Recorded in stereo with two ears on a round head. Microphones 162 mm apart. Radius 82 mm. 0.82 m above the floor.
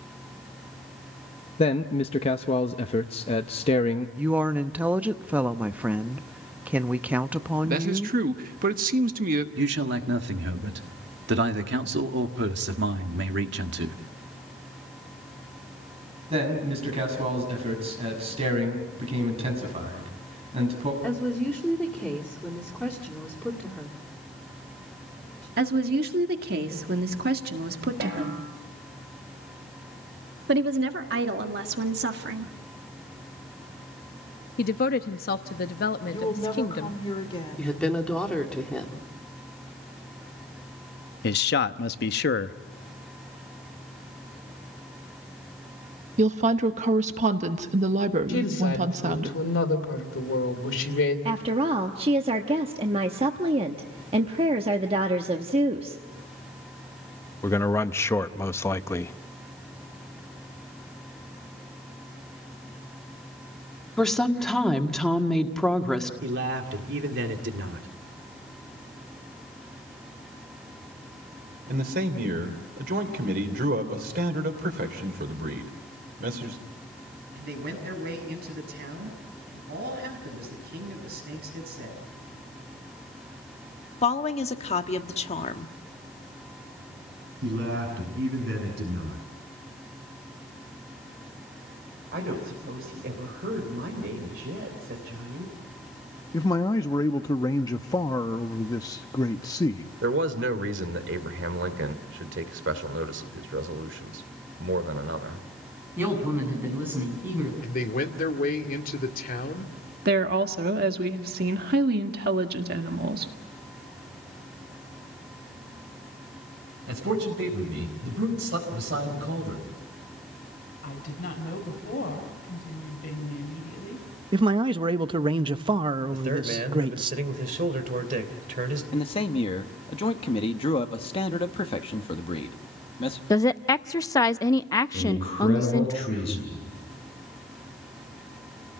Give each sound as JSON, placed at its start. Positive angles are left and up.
{"t": 1.6, "sound": "a man speaking", "side_deg": 30, "distance_m": 0.7}
{"t": 4.2, "sound": "a woman speaking", "side_deg": -10, "distance_m": 0.6}
{"t": 7.6, "sound": "a man speaking", "side_deg": -50, "distance_m": 1.2}
{"t": 9.6, "sound": "a man speaking", "side_deg": -70, "distance_m": 1.8}
{"t": 16.3, "sound": "a man speaking", "side_deg": -35, "distance_m": 7.0}
{"t": 21.0, "sound": "a woman speaking", "side_deg": 0, "distance_m": 2.5}
{"t": 25.6, "sound": "a woman speaking", "side_deg": -55, "distance_m": 2.0}
{"t": 28.0, "sound": "a snare drum", "side_deg": -60, "distance_m": 5.5}
{"t": 30.5, "sound": "a woman speaking", "side_deg": -65, "distance_m": 1.8}
{"t": 34.6, "sound": "a woman speaking", "side_deg": 55, "distance_m": 0.7}
{"t": 36.1, "sound": "a woman speaking", "side_deg": 30, "distance_m": 2.5}
{"t": 37.6, "sound": "a woman speaking", "side_deg": 5, "distance_m": 2.5}
{"t": 41.2, "sound": "a man speaking", "side_deg": 60, "distance_m": 0.8}
{"t": 46.2, "sound": "a woman speaking", "side_deg": -40, "distance_m": 1.2}
{"t": 48.3, "sound": "a woman speaking", "side_deg": 80, "distance_m": 3.0}
{"t": 51.2, "sound": "a woman speaking", "side_deg": -30, "distance_m": 1.0}
{"t": 57.4, "sound": "a man speaking", "side_deg": 15, "distance_m": 0.7}
{"t": 64.0, "sound": "a woman speaking", "side_deg": 0, "distance_m": 1.6}
{"t": 66.2, "sound": "a man speaking", "side_deg": -70, "distance_m": 3.0}
{"t": 71.7, "sound": "a man speaking", "side_deg": -55, "distance_m": 3.5}
{"t": 77.3, "sound": "a man speaking", "side_deg": -60, "distance_m": 6.5}
{"t": 84.0, "sound": "a woman speaking", "side_deg": 35, "distance_m": 1.3}
{"t": 87.4, "sound": "a man speaking", "side_deg": -65, "distance_m": 9.5}
{"t": 92.1, "sound": "a woman speaking", "side_deg": -55, "distance_m": 4.5}
{"t": 96.3, "sound": "a man speaking", "side_deg": 20, "distance_m": 0.7}
{"t": 100.0, "sound": "a man speaking", "side_deg": -75, "distance_m": 2.5}
{"t": 106.0, "sound": "a man speaking", "side_deg": -10, "distance_m": 7.5}
{"t": 107.6, "sound": "a man speaking", "side_deg": 50, "distance_m": 2.0}
{"t": 110.0, "sound": "a woman speaking", "side_deg": -55, "distance_m": 1.7}
{"t": 116.9, "sound": "a man speaking", "side_deg": -65, "distance_m": 5.5}
{"t": 120.8, "sound": "a woman speaking", "side_deg": 50, "distance_m": 4.5}
{"t": 124.3, "sound": "a man speaking", "side_deg": -25, "distance_m": 0.6}
{"t": 126.1, "sound": "a man speaking", "side_deg": -50, "distance_m": 3.0}
{"t": 128.9, "sound": "a man speaking", "side_deg": 30, "distance_m": 1.3}
{"t": 133.3, "sound": "a woman speaking", "side_deg": 20, "distance_m": 0.5}
{"t": 134.9, "sound": "a man speaking", "side_deg": 35, "distance_m": 8.0}